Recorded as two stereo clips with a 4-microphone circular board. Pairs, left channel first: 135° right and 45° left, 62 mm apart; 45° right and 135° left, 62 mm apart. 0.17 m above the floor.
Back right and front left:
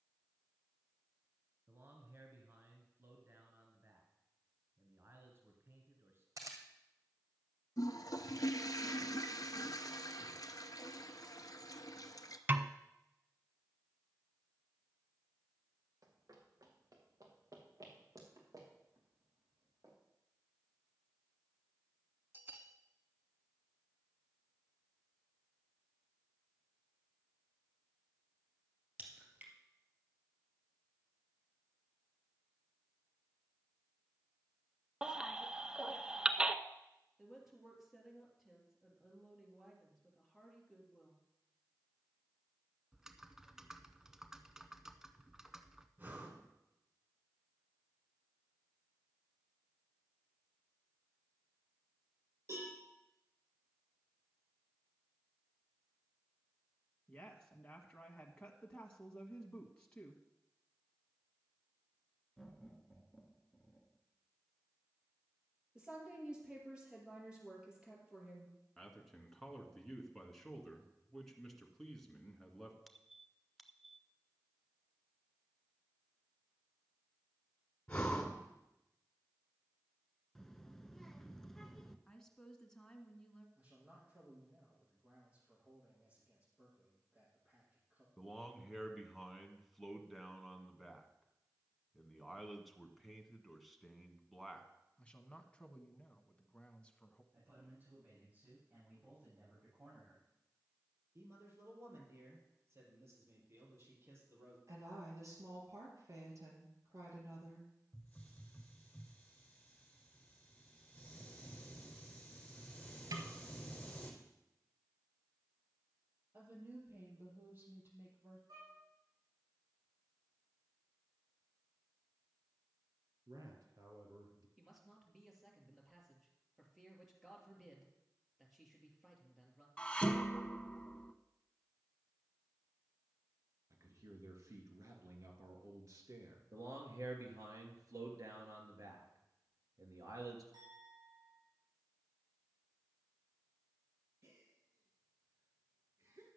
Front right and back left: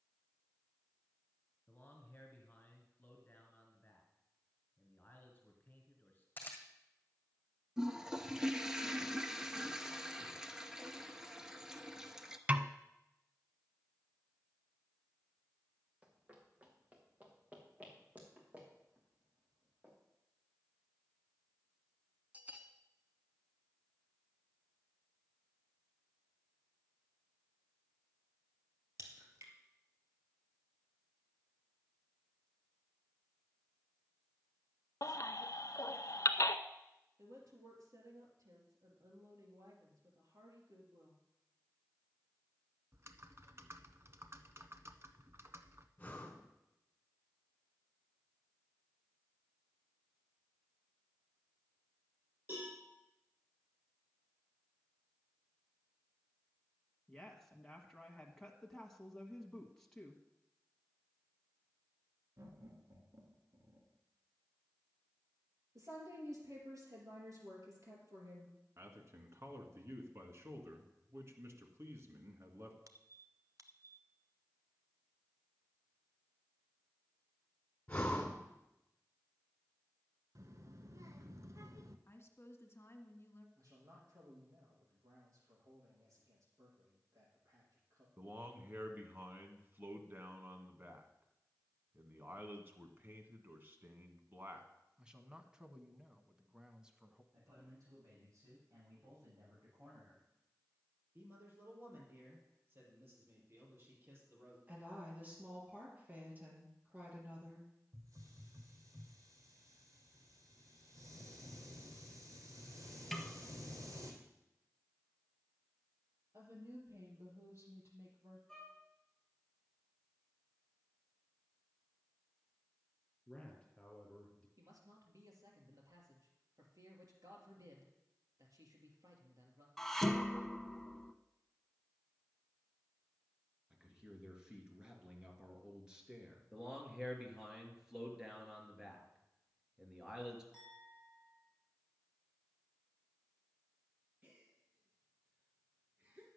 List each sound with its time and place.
1.7 s a man speaking: 5° left, 1.9 m
6.4 s a camera shutter: 15° left, 1.8 m
7.8 s a toilet flushing: 145° right, 0.7 m
12.5 s a snare drum: 85° left, 0.5 m
16.0 s running footsteps: 70° left, 2.5 m
22.3 s a bell: 80° left, 0.9 m
29.0 s a crack: 105° left, 2.0 m
35.0 s a baby crying: 30° right, 0.6 m
37.2 s a woman speaking: 130° left, 3 m
42.9 s typing on a keyboard: 125° left, 0.7 m
46.0 s breathing: 5° left, 1.9 m
52.5 s a cowbell: 85° left, 7.5 m
57.1 s a woman speaking: 110° right, 1.2 m
62.4 s laughter: 140° left, 2.5 m
65.8 s a woman speaking: 120° left, 4.5 m
68.8 s a man speaking: 140° left, 1.9 m
72.9 s a squeak: 135° left, 0.7 m
77.9 s breathing: 90° right, 1.9 m
80.3 s a child speaking: 140° left, 1.0 m
82.1 s a woman speaking: 60° right, 1.6 m
83.5 s a man speaking: 110° left, 6.5 m
88.2 s a man speaking: 135° left, 1.4 m
95.0 s a man speaking: 175° right, 1.0 m
97.3 s a man speaking: 105° left, 7.5 m
101.2 s a man speaking: 85° left, 4.5 m
104.7 s a woman speaking: 75° left, 4.5 m
107.9 s a hiss: 155° left, 2.5 m
113.1 s a snare drum: 45° left, 1.3 m
116.3 s a woman speaking: 95° left, 4 m
118.5 s a violin: 40° left, 6.5 m
123.3 s a man speaking: 25° left, 3 m
124.6 s a man speaking: 135° left, 3 m
129.8 s dishes clattering: 115° right, 0.8 m
133.7 s a man speaking: 60° left, 2.5 m
136.5 s a man speaking: 55° left, 2.5 m
140.5 s a clink: 45° left, 5 m
144.2 s a gasp: 75° left, 3 m